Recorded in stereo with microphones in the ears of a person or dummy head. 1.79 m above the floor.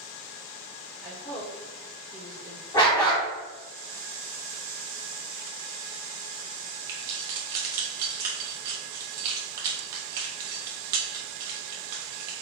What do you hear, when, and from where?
1.0 s a woman speaking: 40° left (ahead or behind), 1.8 m; by 2.6 s 40° right (ahead or behind), 1.4 m
2.7 s a dog barking: 20° left (ahead or behind), 1.5 m
6.9 s keys jangling: 15° right (ahead or behind), 0.7 m